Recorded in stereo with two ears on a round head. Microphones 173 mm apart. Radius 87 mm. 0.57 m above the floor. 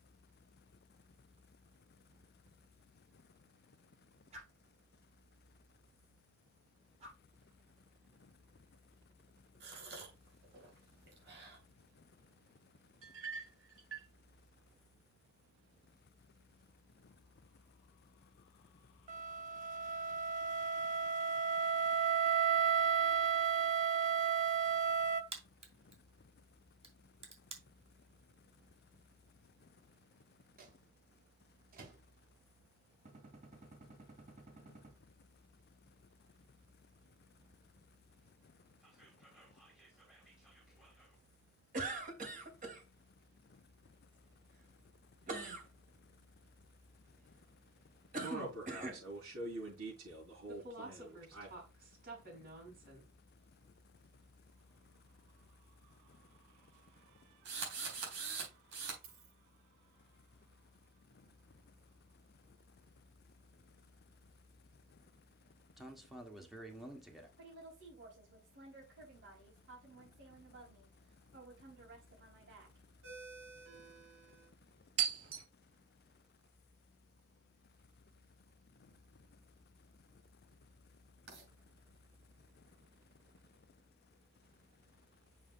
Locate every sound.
4.3 s a whoosh: 35° right (ahead or behind), 3.5 m
9.6 s a gasp: 65° right (ahead or behind), 3.5 m
13.0 s a clink: 80° right, 5 m
19.1 s a flute: 40° right (ahead or behind), 0.8 m
25.3 s a crack: 35° right (ahead or behind), 2.5 m
30.6 s a microwave: 50° right (ahead or behind), 2.5 m
33.0 s a gunshot: 40° right (ahead or behind), 2 m
38.8 s whispering: centre (ahead or behind), 1.9 m
41.7 s a cough: 40° right (ahead or behind), 2.5 m
48.2 s a man speaking: 80° right, 5.5 m
50.5 s a woman speaking: 50° right (ahead or behind), 4 m
57.5 s a drill: 70° right (ahead or behind), 4 m
59.0 s a dropped coin: 85° right, 5 m
65.8 s a man speaking: centre (ahead or behind), 1.5 m
67.4 s a woman speaking: 65° right (ahead or behind), 4.5 m
73.0 s a ringtone: 75° right (ahead or behind), 3 m
75.0 s breaking glass: 80° right, 2.5 m
81.3 s writing: 65° right (ahead or behind), 5 m